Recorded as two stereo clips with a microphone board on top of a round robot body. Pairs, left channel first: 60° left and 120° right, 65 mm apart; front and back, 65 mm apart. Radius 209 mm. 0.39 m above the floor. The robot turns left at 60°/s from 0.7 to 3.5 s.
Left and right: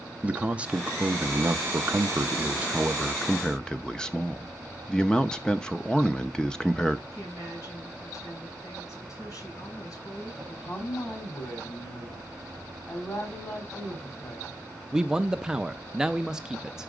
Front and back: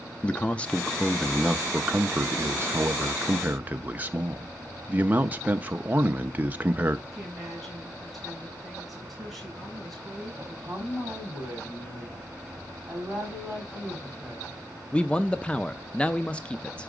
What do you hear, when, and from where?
0.2 s a man speaking: 60° right, 0.9 m; by 7.0 s 130° left, 0.9 m
7.1 s a woman speaking: 85° left, 5.5 m
10.4 s a woman speaking: 105° left, 5.5 m
14.9 s a man speaking: 55° right, 0.8 m